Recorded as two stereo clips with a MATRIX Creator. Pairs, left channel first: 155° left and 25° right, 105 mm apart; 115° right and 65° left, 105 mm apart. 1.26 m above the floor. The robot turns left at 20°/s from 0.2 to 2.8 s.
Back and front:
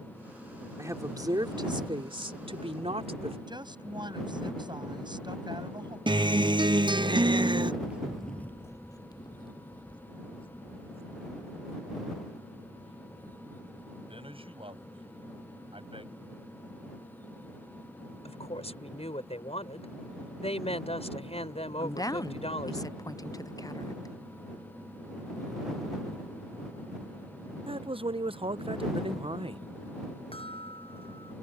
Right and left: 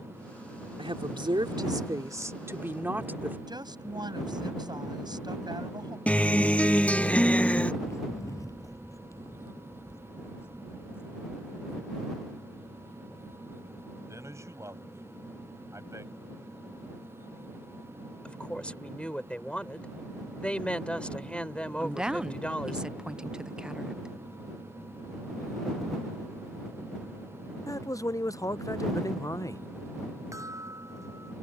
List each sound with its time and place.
0.8 s a woman speaking: 35° left; by 3.4 s 5° right
3.5 s a woman speaking: 20° left
6.1 s a guitar: 40° right
7.8 s footsteps: 75° right; by 14.0 s 175° left
14.1 s a man speaking: 5° left
18.2 s a woman speaking: 170° left
21.8 s a woman speaking: 145° left
27.7 s a man speaking: 55° right
30.3 s a chime: 130° left